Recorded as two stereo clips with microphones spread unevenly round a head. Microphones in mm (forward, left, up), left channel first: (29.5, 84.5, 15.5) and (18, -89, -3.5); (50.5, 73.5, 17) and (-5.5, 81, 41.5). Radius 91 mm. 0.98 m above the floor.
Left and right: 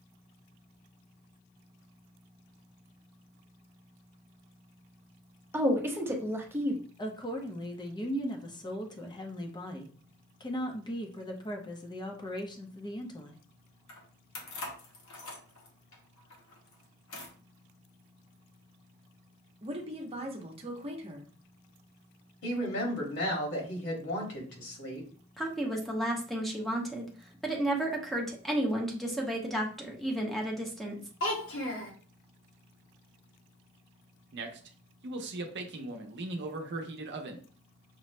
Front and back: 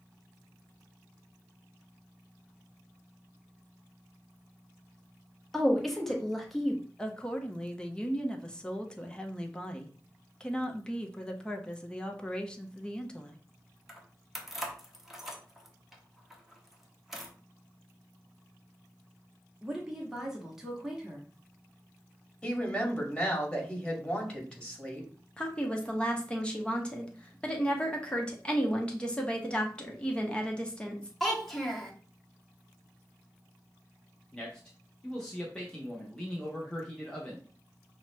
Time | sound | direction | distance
5.5 | a woman speaking | 40° right | 0.8 m
7.0 | a woman speaking | 25° left | 0.8 m
13.9 | keys jangling | 85° left | 1.1 m
19.6 | a woman speaking | 80° right | 0.8 m
22.4 | a woman speaking | 65° left | 2.0 m
25.4 | a woman speaking | 10° right | 0.9 m
31.2 | a child speaking | 75° left | 1.6 m
34.3 | a man speaking | 80° right | 0.7 m